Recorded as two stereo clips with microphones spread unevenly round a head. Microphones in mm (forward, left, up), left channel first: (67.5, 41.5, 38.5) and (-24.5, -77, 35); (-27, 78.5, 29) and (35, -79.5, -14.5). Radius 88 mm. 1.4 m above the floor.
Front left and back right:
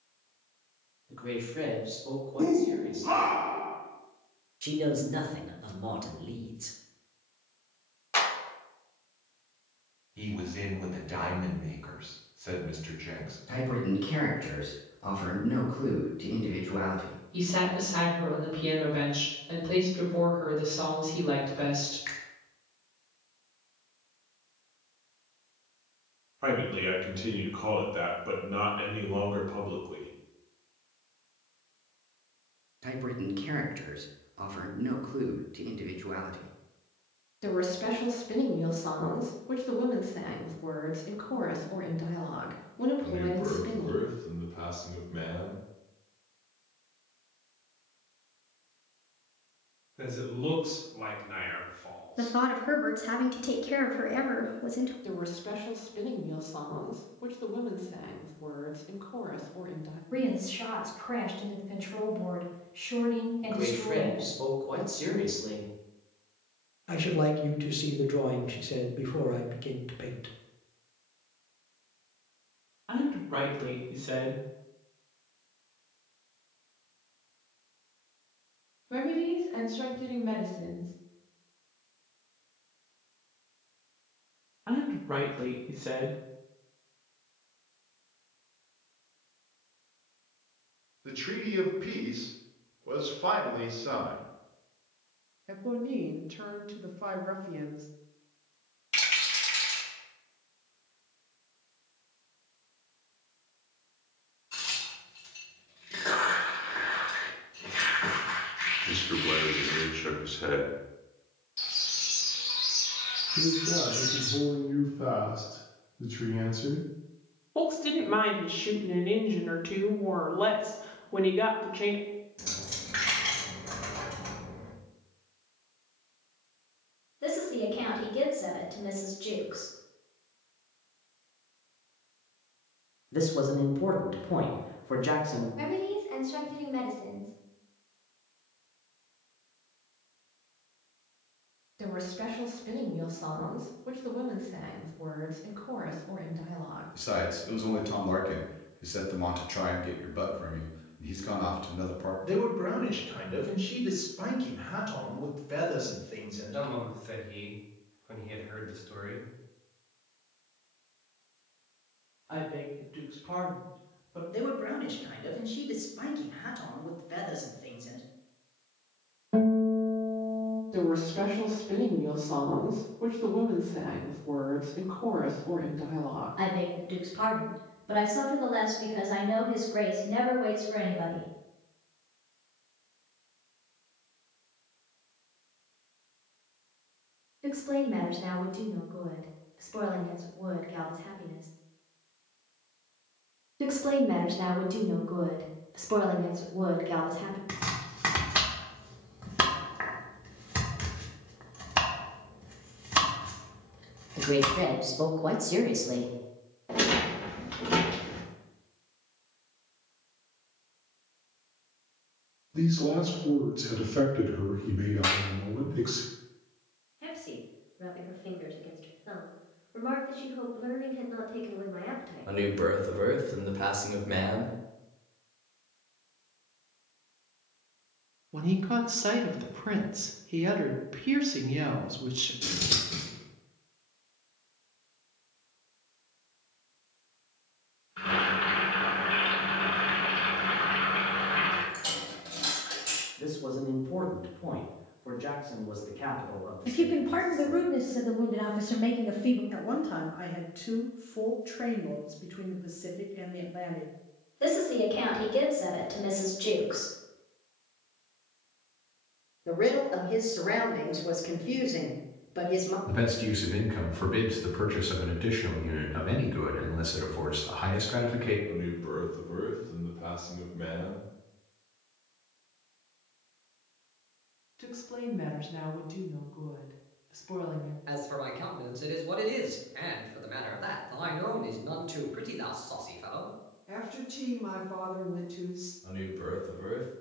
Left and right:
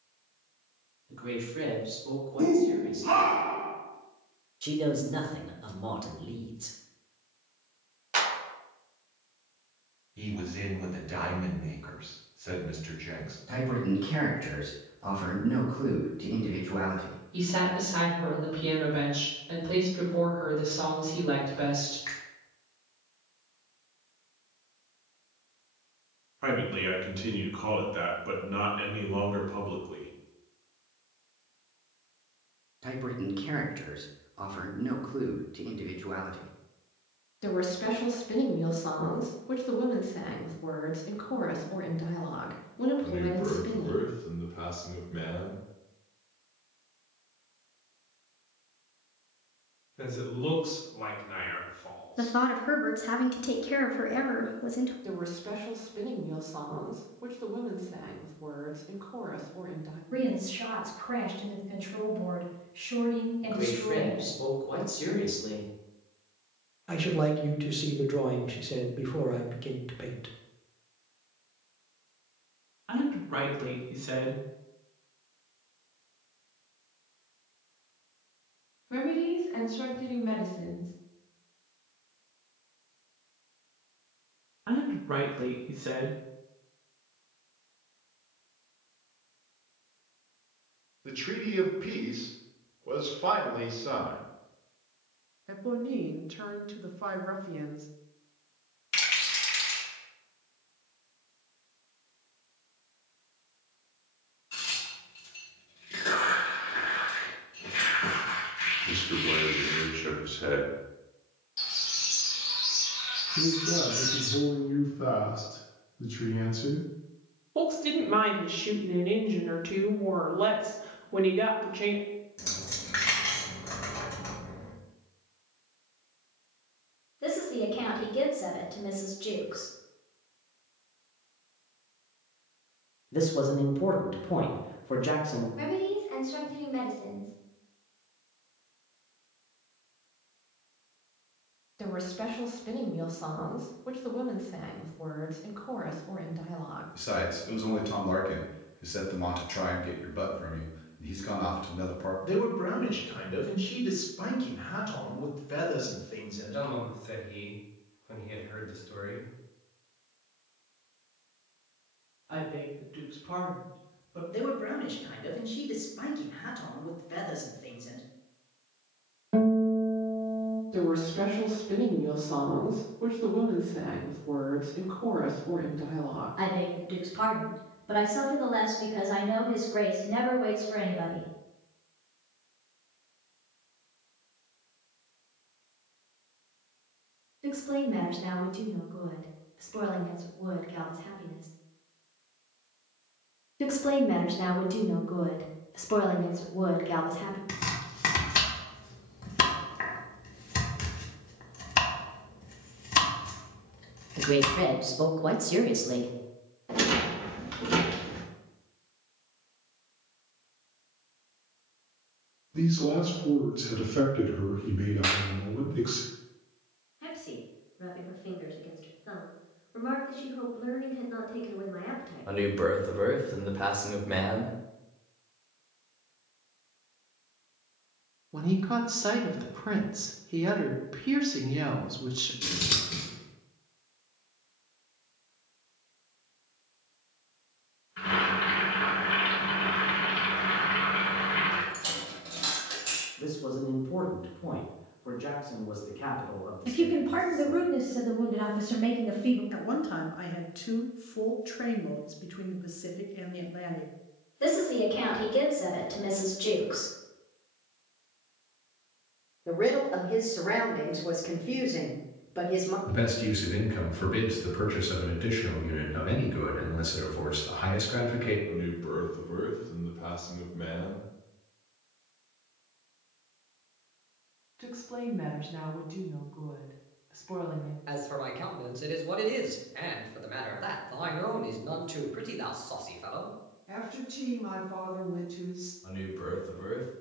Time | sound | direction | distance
1.1 | a woman speaking | 45° right | 1.9 m
2.4 | a shout | 55° right | 0.7 m
4.6 | a man speaking | 120° right | 0.7 m
8.1 | a clap | 20° right | 1.1 m
10.2 | a man speaking | 50° right | 1.9 m
13.5 | a man speaking | straight ahead | 1.0 m
17.3 | a woman speaking | 70° right | 1.7 m
22.1 | a finger snap | 40° left | 0.8 m
26.4 | a man speaking | 65° right | 0.8 m
32.8 | a man speaking | 120° right | 0.6 m
37.4 | a woman speaking | 85° left | 0.7 m
43.0 | a man speaking | 100° left | 1.8 m
50.0 | a man speaking | 150° left | 1.1 m
52.2 | a woman speaking | 85° left | 0.5 m
55.0 | a woman speaking | straight ahead | 0.8 m
60.1 | a woman speaking | 35° right | 1.8 m
63.4 | a woman speaking | 140° left | 1.1 m
66.9 | a man speaking | 25° left | 0.7 m
72.9 | a woman speaking | 65° right | 1.2 m
78.9 | a woman speaking | 110° left | 1.4 m
84.7 | a woman speaking | 50° right | 0.5 m
91.0 | a man speaking | 120° right | 0.7 m
95.5 | a woman speaking | 90° right | 0.6 m
98.9 | a rattle | 110° left | 1.0 m
104.5 | a crack | 120° left | 1.5 m
108.8 | a man speaking | 35° right | 1.0 m
111.6 | a bird | 100° left | 1.0 m
113.3 | a man speaking | 120° left | 1.7 m
117.5 | a woman speaking | 25° right | 0.9 m
122.4 | a dropped coin | 155° left | 0.8 m
127.2 | a woman speaking | 75° left | 0.9 m
133.1 | a man speaking | 70° left | 0.7 m
135.6 | a woman speaking | 90° left | 1.3 m
141.8 | a woman speaking | 165° right | 0.8 m
146.9 | a man speaking | 70° left | 1.0 m
152.2 | a man speaking | 145° left | 1.1 m
156.5 | a man speaking | 140° left | 1.3 m
162.3 | a woman speaking | 50° right | 1.8 m
164.3 | a man speaking | 80° left | 0.9 m
169.3 | a guitar | 125° right | 0.7 m
170.7 | a woman speaking | 60° right | 1.8 m
176.4 | a woman speaking | 105° right | 1.0 m
187.4 | a woman speaking | 50° right | 1.6 m
193.6 | a woman speaking | 170° left | 0.6 m
197.5 | chopping | 155° left | 0.6 m
204.2 | a woman speaking | 55° right | 0.6 m
206.7 | a rattle | 50° right | 1.0 m
212.5 | a man speaking | 65° right | 1.9 m
215.0 | a clap | 20° right | 1.3 m
217.0 | a woman speaking | 105° left | 1.4 m
222.3 | a man speaking | 145° right | 0.7 m
228.3 | a woman speaking | 115° right | 0.5 m
232.4 | scissors | 125° left | 1.6 m
238.0 | boiling | 110° left | 1.7 m
241.7 | a dropped coin | 75° right | 2.0 m
243.2 | a man speaking | 110° left | 1.3 m
246.7 | a woman speaking | 15° right | 0.5 m
249.5 | a woman speaking | 130° left | 0.7 m
254.4 | a woman speaking | 95° left | 1.4 m
259.5 | a woman speaking | 25° left | 0.7 m
262.9 | a man speaking | 135° left | 1.8 m
268.5 | a man speaking | 100° left | 0.6 m
274.6 | a woman speaking | 10° left | 0.9 m
277.9 | a man speaking | 115° right | 0.8 m
283.7 | a woman speaking | 45° right | 1.0 m
285.8 | a man speaking | 90° left | 1.6 m